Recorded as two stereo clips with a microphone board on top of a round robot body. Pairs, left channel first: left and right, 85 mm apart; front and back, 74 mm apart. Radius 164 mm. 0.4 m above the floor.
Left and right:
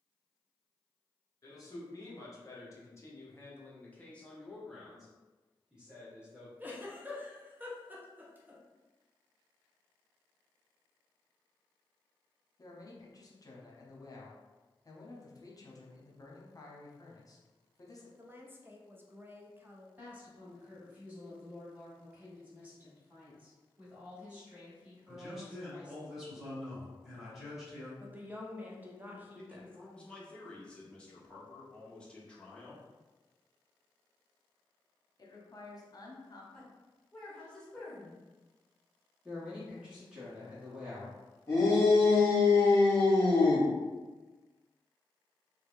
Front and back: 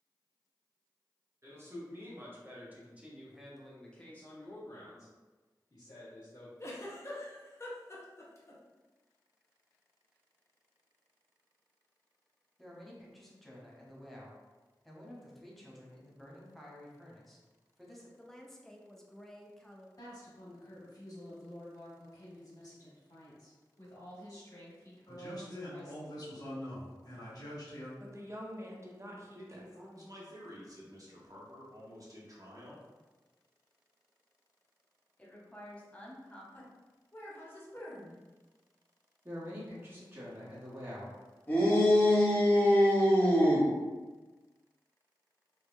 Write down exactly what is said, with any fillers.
"It'll suit me much better to continue handling the case on your grounds," he said, as though... There are many pictures of Jonah and the whale, and one of the three children in the burning fiery furnace. For this, the landscape was gray colored. Fast upon the curt refusal of the Lord of Larval came his message of defiance. With all his strength, he hurled. Just then, all this was unknown, and I judged him. But the young man did not heed that. It confirms my theory, said Mister Harper, almost in triumph. It requires uncommon. Warehouses burn. There are many pictures of Jonah and the whale. Ooh!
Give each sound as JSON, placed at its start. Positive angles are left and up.
{"t": 1.4, "sound": "a man speaking", "azimuth_deg": 135, "distance_m": 1.6}
{"t": 6.6, "sound": "a giggle", "azimuth_deg": -30, "distance_m": 1.0}
{"t": 12.6, "sound": "a man speaking", "azimuth_deg": 85, "distance_m": 1.1}
{"t": 18.2, "sound": "a woman speaking", "azimuth_deg": -80, "distance_m": 0.8}
{"t": 20.0, "sound": "a woman speaking", "azimuth_deg": -20, "distance_m": 1.9}
{"t": 23.8, "sound": "a woman speaking", "azimuth_deg": -20, "distance_m": 2.0}
{"t": 25.1, "sound": "a man speaking", "azimuth_deg": -5, "distance_m": 1.9}
{"t": 28.0, "sound": "a woman speaking", "azimuth_deg": -150, "distance_m": 0.9}
{"t": 29.4, "sound": "a man speaking", "azimuth_deg": 165, "distance_m": 1.2}
{"t": 35.2, "sound": "a woman speaking", "azimuth_deg": 65, "distance_m": 1.0}
{"t": 36.5, "sound": "a woman speaking", "azimuth_deg": 20, "distance_m": 1.4}
{"t": 39.2, "sound": "a man speaking", "azimuth_deg": -160, "distance_m": 1.2}
{"t": 41.5, "sound": "a shout", "azimuth_deg": 35, "distance_m": 1.5}